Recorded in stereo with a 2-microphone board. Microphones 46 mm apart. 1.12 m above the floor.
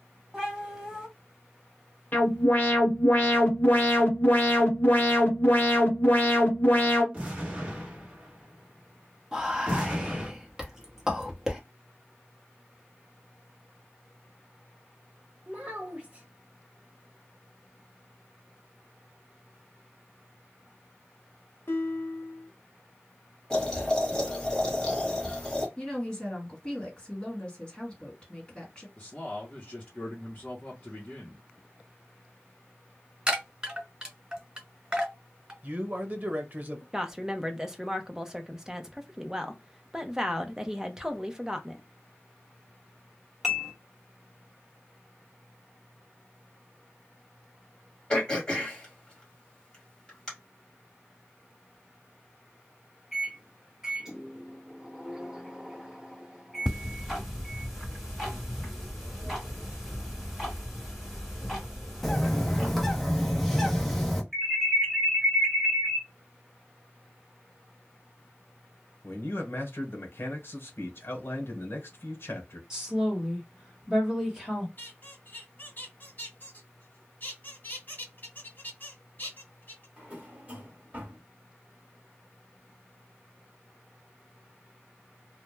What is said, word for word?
open. Mouse. You know, he said Uncle Felix, who loaned us his houseboat to make that trip. The Slav is just girding himself up to begin. You are the directors of... Goss remembered this remarkable circumstance perfectly well, but vowed that he had totally forgotten it. When you have mastered the mechanics of speech outlined in the next few chapters... Slowly, Beverly Cal...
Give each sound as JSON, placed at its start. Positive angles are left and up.
{"t": 0.3, "sound": "a cat meowing", "side_deg": -10, "distance_m": 1.0}
{"t": 2.1, "sound": "an alarm", "side_deg": 35, "distance_m": 1.0}
{"t": 7.1, "sound": "an explosion", "side_deg": -25, "distance_m": 1.1}
{"t": 9.3, "sound": "whispering", "side_deg": -10, "distance_m": 1.0}
{"t": 15.5, "sound": "a child speaking", "side_deg": -30, "distance_m": 0.5}
{"t": 21.7, "sound": "a guitar", "side_deg": 60, "distance_m": 0.8}
{"t": 23.5, "sound": "boiling", "side_deg": 15, "distance_m": 1.3}
{"t": 25.8, "sound": "a woman speaking", "side_deg": 15, "distance_m": 1.6}
{"t": 29.0, "sound": "a man speaking", "side_deg": 20, "distance_m": 0.8}
{"t": 33.3, "sound": "a chime", "side_deg": -20, "distance_m": 1.1}
{"t": 35.6, "sound": "a man speaking", "side_deg": -45, "distance_m": 0.7}
{"t": 36.9, "sound": "a woman speaking", "side_deg": -10, "distance_m": 0.5}
{"t": 43.4, "sound": "dishes clattering", "side_deg": 0, "distance_m": 1.2}
{"t": 48.1, "sound": "throat clearing", "side_deg": 15, "distance_m": 1.4}
{"t": 53.1, "sound": "a microwave", "side_deg": -10, "distance_m": 0.9}
{"t": 56.7, "sound": "ticking", "side_deg": -5, "distance_m": 1.4}
{"t": 62.0, "sound": "a bird", "side_deg": 5, "distance_m": 0.7}
{"t": 64.3, "sound": "an alarm", "side_deg": 10, "distance_m": 1.6}
{"t": 69.0, "sound": "a man speaking", "side_deg": 55, "distance_m": 1.0}
{"t": 72.7, "sound": "a woman speaking", "side_deg": -10, "distance_m": 1.3}
{"t": 74.8, "sound": "a squeak", "side_deg": 45, "distance_m": 1.1}
{"t": 80.0, "sound": "a drawer", "side_deg": -35, "distance_m": 1.3}